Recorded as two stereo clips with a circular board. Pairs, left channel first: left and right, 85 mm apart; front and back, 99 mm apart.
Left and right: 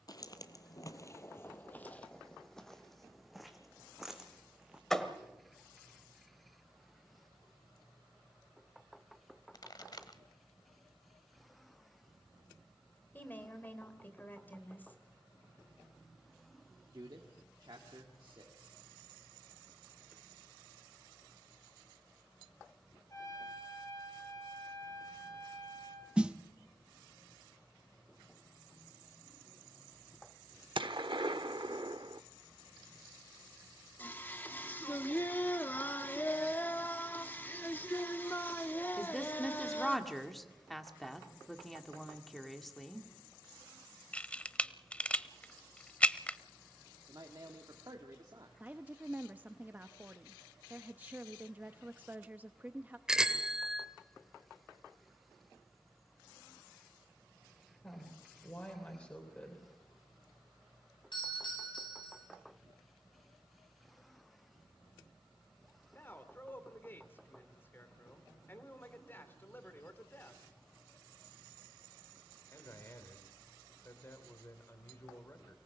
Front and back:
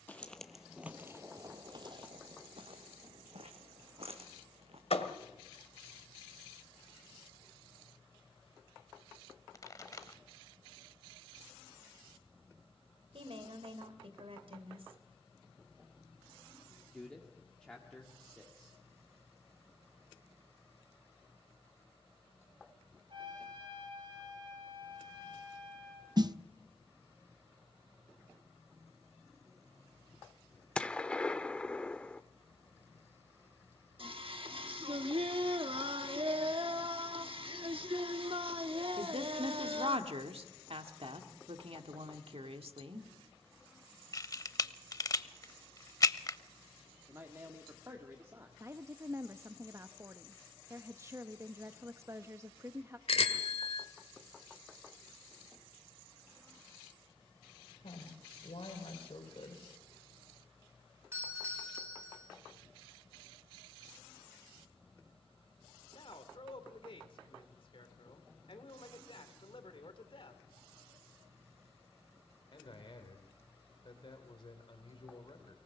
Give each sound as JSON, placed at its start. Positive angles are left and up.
{"t": 0.1, "sound": "footsteps", "azimuth_deg": 70, "distance_m": 1.1}
{"t": 4.9, "sound": "a thud", "azimuth_deg": 5, "distance_m": 1.8}
{"t": 9.5, "sound": "a pop", "azimuth_deg": 55, "distance_m": 1.2}
{"t": 13.1, "sound": "a woman speaking", "azimuth_deg": 160, "distance_m": 3.0}
{"t": 16.9, "sound": "a man speaking", "azimuth_deg": -80, "distance_m": 2.0}
{"t": 23.1, "sound": "a trumpet", "azimuth_deg": 140, "distance_m": 5.5}
{"t": 26.2, "sound": "a snare drum", "azimuth_deg": -165, "distance_m": 0.5}
{"t": 30.8, "sound": "a gunshot", "azimuth_deg": -80, "distance_m": 0.7}
{"t": 34.0, "sound": "singing", "azimuth_deg": 155, "distance_m": 1.0}
{"t": 39.0, "sound": "a woman speaking", "azimuth_deg": 180, "distance_m": 1.7}
{"t": 44.1, "sound": "a camera shutter", "azimuth_deg": 20, "distance_m": 0.6}
{"t": 47.1, "sound": "a man speaking", "azimuth_deg": -120, "distance_m": 1.5}
{"t": 48.6, "sound": "a woman speaking", "azimuth_deg": -145, "distance_m": 0.7}
{"t": 53.1, "sound": "a bicycle bell", "azimuth_deg": -5, "distance_m": 2.0}
{"t": 57.8, "sound": "a woman speaking", "azimuth_deg": 20, "distance_m": 3.0}
{"t": 61.1, "sound": "a doorbell", "azimuth_deg": 115, "distance_m": 8.5}
{"t": 65.9, "sound": "a man speaking", "azimuth_deg": 25, "distance_m": 2.5}
{"t": 72.5, "sound": "a man speaking", "azimuth_deg": 35, "distance_m": 2.5}